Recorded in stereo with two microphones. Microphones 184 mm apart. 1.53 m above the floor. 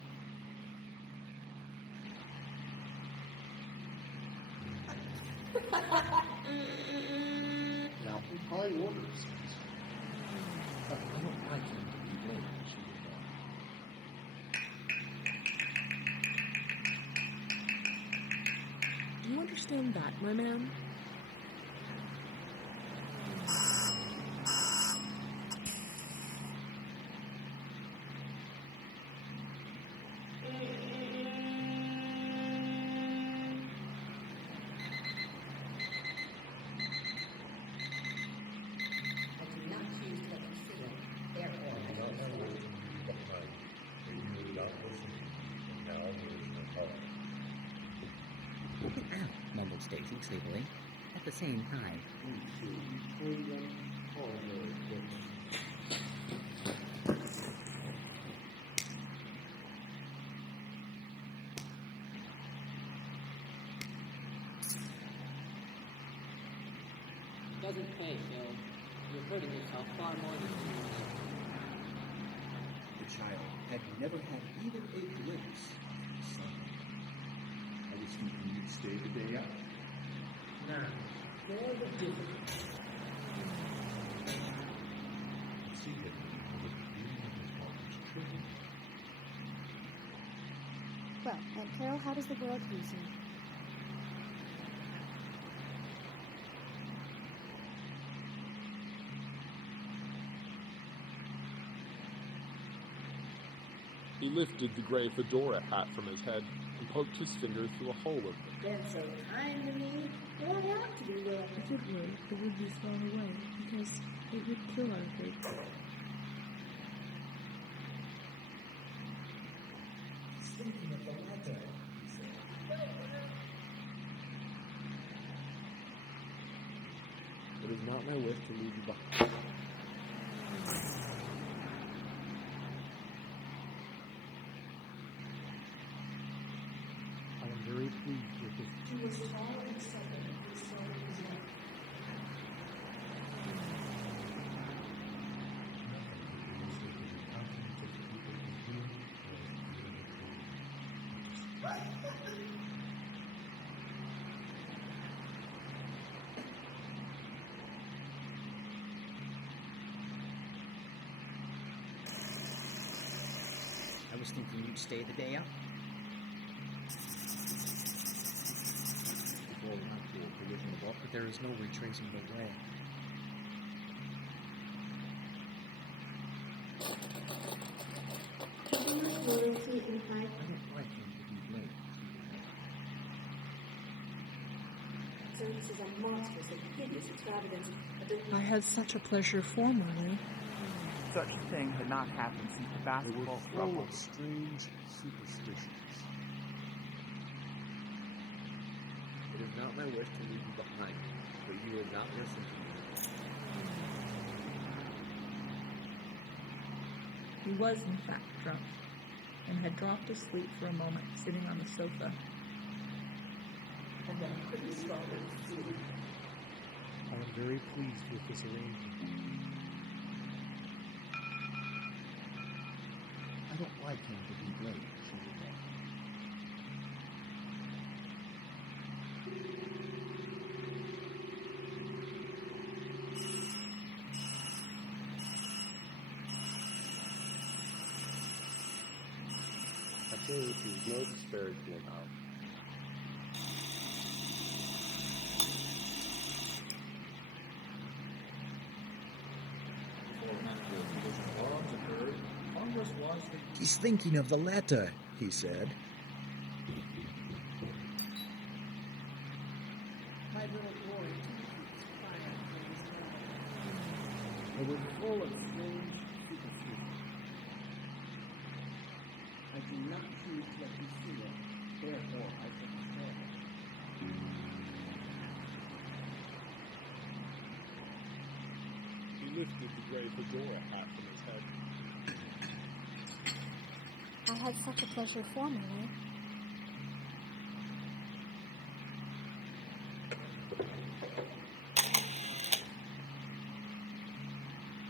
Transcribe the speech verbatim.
Now, we probably order these things. I don't like them to be late. Do you understand that, my man? Mumbled Stacy sleepily. At the same time, doesn't pay, Phil. You're hurting yourself far more than you know. The child had never had even a glimpse of the sun. I was thinking you'd stay the day out. Now, for the difference. See that the beginning of his heart was tripping. Well, Aunt Carol, how does the world use you? He lifted the gray fedora hat from his head and poked his finger through a hole of it. Been so kind to me. What do I have to do there? If it would, the would be thrown away, because it would kill our faith. Thinking of the letter, he said. It is not my wish to leave you behind. Very pleased with this. He was tall and stubborn, and his soul was light. I was thinking you'd stay the day out. But there is no retracing the way. I don't like him to be late. So this is a monstrous and hideous extravagance. I had such a pleasure formerly. Such a thing had not happened since the basketball trouble. They were full of strange superstitions. It is not my wish to leave you behind, but you would not listen to me. He was, in fact, drunk, and had dropped asleep for a moment, sitting on the sofa. And then couldn't stop it. I am very pleased with this arrangement. I don't like him to be late, she remarked. I think there's no disparagement about it. He's thinking of the letter, he said. My little glory it was full of strange superstitions. I do not choose to let you see it, therefore I took the stand. He lifted the gray fedora hat from his head. I had such a pleasure formerly.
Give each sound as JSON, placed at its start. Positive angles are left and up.
{"t": 4.6, "sound": "laughter", "side_deg": -15, "distance_m": 6.0}
{"t": 6.4, "sound": "a violin", "side_deg": -70, "distance_m": 0.9}
{"t": 8.0, "sound": "a man speaking", "side_deg": 25, "distance_m": 4.5}
{"t": 11.1, "sound": "a man speaking", "side_deg": 25, "distance_m": 1.9}
{"t": 14.5, "sound": "a clap", "side_deg": -55, "distance_m": 4.0}
{"t": 19.2, "sound": "a woman speaking", "side_deg": 75, "distance_m": 0.6}
{"t": 23.5, "sound": "a doorbell", "side_deg": 15, "distance_m": 0.6}
{"t": 25.6, "sound": "frying", "side_deg": 45, "distance_m": 1.6}
{"t": 30.4, "sound": "a violin", "side_deg": -40, "distance_m": 8.0}
{"t": 34.8, "sound": "an alarm clock", "side_deg": -80, "distance_m": 3.5}
{"t": 39.4, "sound": "a woman speaking", "side_deg": -50, "distance_m": 6.5}
{"t": 41.7, "sound": "a man speaking", "side_deg": -65, "distance_m": 7.5}
{"t": 47.6, "sound": "breathing", "side_deg": 55, "distance_m": 1.9}
{"t": 49.0, "sound": "a man speaking", "side_deg": -65, "distance_m": 0.7}
{"t": 52.2, "sound": "a man speaking", "side_deg": 45, "distance_m": 4.0}
{"t": 55.1, "sound": "running footsteps", "side_deg": 35, "distance_m": 4.0}
{"t": 58.8, "sound": "a finger snap", "side_deg": 0, "distance_m": 2.5}
{"t": 64.6, "sound": "a dropped coin", "side_deg": -20, "distance_m": 6.0}
{"t": 67.5, "sound": "a man speaking", "side_deg": 30, "distance_m": 4.0}
{"t": 73.0, "sound": "a man speaking", "side_deg": -65, "distance_m": 3.0}
{"t": 77.9, "sound": "a man speaking", "side_deg": -60, "distance_m": 3.0}
{"t": 80.6, "sound": "a woman speaking", "side_deg": 90, "distance_m": 6.5}
{"t": 82.5, "sound": "a rattle", "side_deg": -65, "distance_m": 6.5}
{"t": 85.7, "sound": "a man speaking", "side_deg": -55, "distance_m": 6.0}
{"t": 91.2, "sound": "a woman speaking", "side_deg": -20, "distance_m": 0.7}
{"t": 104.2, "sound": "a man speaking", "side_deg": -30, "distance_m": 0.6}
{"t": 108.5, "sound": "a woman speaking", "side_deg": -70, "distance_m": 5.0}
{"t": 111.6, "sound": "a woman speaking", "side_deg": 70, "distance_m": 0.7}
{"t": 115.4, "sound": "a gunshot", "side_deg": -15, "distance_m": 2.5}
{"t": 120.3, "sound": "a man speaking", "side_deg": -40, "distance_m": 6.5}
{"t": 122.4, "sound": "a child speaking", "side_deg": -85, "distance_m": 6.0}
{"t": 127.6, "sound": "a man speaking", "side_deg": 40, "distance_m": 0.7}
{"t": 129.1, "sound": "a thud", "side_deg": -5, "distance_m": 1.9}
{"t": 130.7, "sound": "tearing paper", "side_deg": 15, "distance_m": 3.0}
{"t": 137.4, "sound": "a man speaking", "side_deg": 10, "distance_m": 0.9}
{"t": 138.8, "sound": "a woman speaking", "side_deg": 75, "distance_m": 8.0}
{"t": 145.8, "sound": "a man speaking", "side_deg": 85, "distance_m": 6.5}
{"t": 151.6, "sound": "laughter", "side_deg": -20, "distance_m": 9.5}
{"t": 156.4, "sound": "a snare drum", "side_deg": -60, "distance_m": 5.5}
{"t": 162.1, "sound": "a camera shutter", "side_deg": 15, "distance_m": 5.0}
{"t": 164.1, "sound": "a man speaking", "side_deg": 65, "distance_m": 1.0}
{"t": 166.9, "sound": "writing", "side_deg": 40, "distance_m": 3.0}
{"t": 169.5, "sound": "a man speaking", "side_deg": 75, "distance_m": 1.3}
{"t": 171.0, "sound": "a man speaking", "side_deg": -65, "distance_m": 1.0}
{"t": 176.8, "sound": "a drawer", "side_deg": 25, "distance_m": 1.1}
{"t": 178.7, "sound": "a woman speaking", "side_deg": -80, "distance_m": 5.0}
{"t": 180.4, "sound": "a man speaking", "side_deg": -70, "distance_m": 1.4}
{"t": 185.3, "sound": "a woman speaking", "side_deg": -45, "distance_m": 5.5}
{"t": 188.3, "sound": "a woman speaking", "side_deg": 75, "distance_m": 0.6}
{"t": 191.1, "sound": "a woman speaking", "side_deg": 10, "distance_m": 0.8}
{"t": 193.0, "sound": "a man speaking", "side_deg": 20, "distance_m": 0.9}
{"t": 199.3, "sound": "a man speaking", "side_deg": -65, "distance_m": 1.1}
{"t": 202.9, "sound": "a dropped coin", "side_deg": 35, "distance_m": 2.0}
{"t": 207.4, "sound": "a woman speaking", "side_deg": 85, "distance_m": 1.3}
{"t": 214.1, "sound": "a woman speaking", "side_deg": -20, "distance_m": 8.0}
{"t": 217.1, "sound": "a man speaking", "side_deg": 50, "distance_m": 0.5}
{"t": 219.0, "sound": "a piano", "side_deg": 30, "distance_m": 1.1}
{"t": 221.1, "sound": "an alarm", "side_deg": 5, "distance_m": 3.5}
{"t": 223.5, "sound": "a man speaking", "side_deg": 25, "distance_m": 1.3}
{"t": 229.3, "sound": "a ringtone", "side_deg": -70, "distance_m": 3.0}
{"t": 233.1, "sound": "a doorbell", "side_deg": -35, "distance_m": 8.0}
{"t": 240.1, "sound": "a man speaking", "side_deg": -20, "distance_m": 0.9}
{"t": 243.3, "sound": "a camera shutter", "side_deg": -35, "distance_m": 4.0}
{"t": 246.7, "sound": "dripping", "side_deg": 70, "distance_m": 1.3}
{"t": 250.1, "sound": "a man speaking", "side_deg": 80, "distance_m": 3.0}
{"t": 253.6, "sound": "a man speaking", "side_deg": -65, "distance_m": 0.6}
{"t": 256.7, "sound": "footsteps", "side_deg": -45, "distance_m": 2.5}
{"t": 258.0, "sound": "a doorbell", "side_deg": -80, "distance_m": 3.0}
{"t": 260.3, "sound": "a woman speaking", "side_deg": 60, "distance_m": 3.0}
{"t": 264.6, "sound": "a man speaking", "side_deg": 20, "distance_m": 2.5}
{"t": 269.5, "sound": "a woman speaking", "side_deg": 55, "distance_m": 2.5}
{"t": 274.0, "sound": "a piano", "side_deg": 30, "distance_m": 4.0}
{"t": 279.2, "sound": "a man speaking", "side_deg": -45, "distance_m": 0.7}
{"t": 282.1, "sound": "a clink", "side_deg": -70, "distance_m": 6.0}
{"t": 284.3, "sound": "a woman speaking", "side_deg": -25, "distance_m": 0.8}
{"t": 290.1, "sound": "a toilet flushing", "side_deg": -80, "distance_m": 5.5}
{"t": 291.8, "sound": "a camera shutter", "side_deg": -40, "distance_m": 0.7}